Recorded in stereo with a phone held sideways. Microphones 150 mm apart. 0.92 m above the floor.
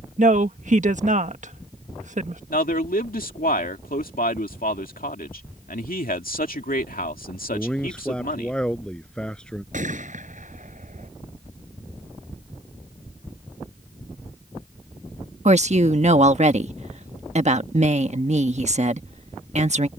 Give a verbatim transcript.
"No, he does not," said Mister Now there lived a squire close by to his father's cottage, and he had such a great house and such the heaps of money. Wildly faster. Of course you know already about May and me, he said, answering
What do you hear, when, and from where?
0.2 s a woman speaking: 55° right (ahead or behind)
2.5 s a man speaking: 70° left (ahead or behind)
7.5 s a man speaking: 5° left (ahead or behind)
9.7 s a gunshot: 60° right (ahead or behind)
15.4 s a woman speaking: 50° right (ahead or behind)